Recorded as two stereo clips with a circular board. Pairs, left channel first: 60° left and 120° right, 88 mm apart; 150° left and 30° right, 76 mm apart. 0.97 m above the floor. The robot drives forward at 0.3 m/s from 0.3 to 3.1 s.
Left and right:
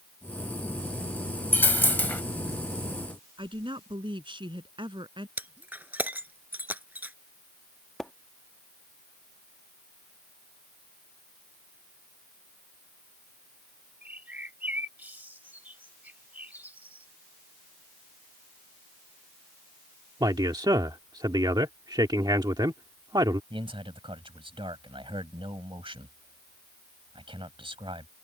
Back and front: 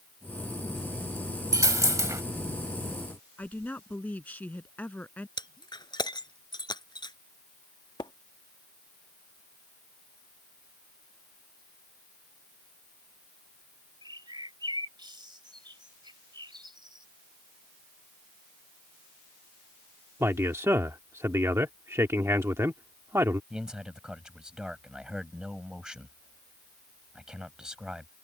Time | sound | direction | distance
1.5 | a dropped coin | straight ahead | ?
3.4 | a woman speaking | 140° right | ?
5.4 | breaking glass | 170° left | ?
8.0 | a splash | 150° left | ?
14.0 | a bird | 50° right | ?
20.2 | a man speaking | 85° right | ?
23.5 | a man speaking | 110° right | ?